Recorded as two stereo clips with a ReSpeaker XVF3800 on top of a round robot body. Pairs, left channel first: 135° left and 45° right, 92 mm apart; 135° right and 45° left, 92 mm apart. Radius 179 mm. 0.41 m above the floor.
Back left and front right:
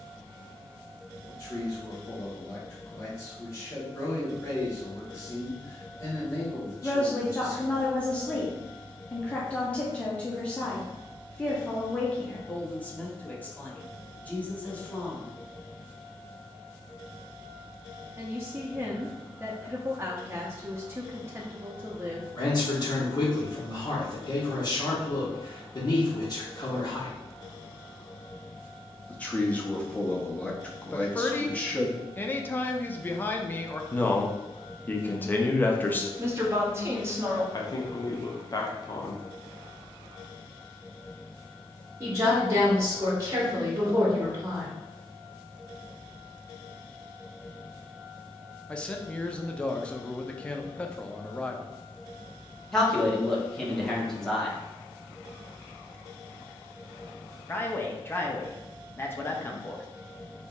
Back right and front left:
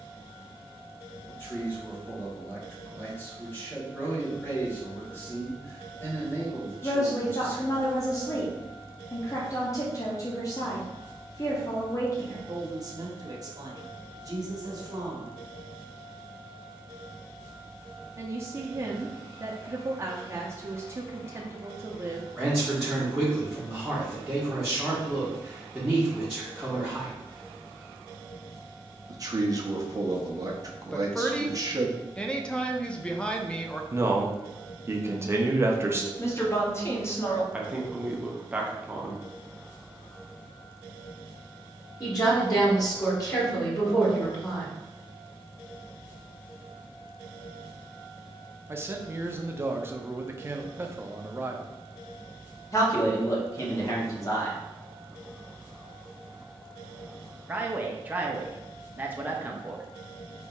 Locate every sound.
1.3 s a man speaking: 175° left, 1.7 m
6.8 s a woman speaking: 155° right, 1.1 m
12.5 s a woman speaking: 70° left, 1.5 m
18.2 s a woman speaking: 5° left, 0.8 m
22.3 s a man speaking: 130° left, 1.6 m
29.1 s a man speaking: 70° left, 1.0 m
30.9 s a woman speaking: 160° left, 0.8 m
33.9 s a man speaking: 80° left, 0.9 m
36.2 s a woman speaking: 90° right, 1.2 m
37.5 s a man speaking: 115° left, 1.0 m
42.0 s a woman speaking: 95° right, 2 m
48.7 s a man speaking: 70° left, 0.8 m
52.7 s a man speaking: 145° right, 1.6 m
57.5 s a man speaking: 95° left, 1.0 m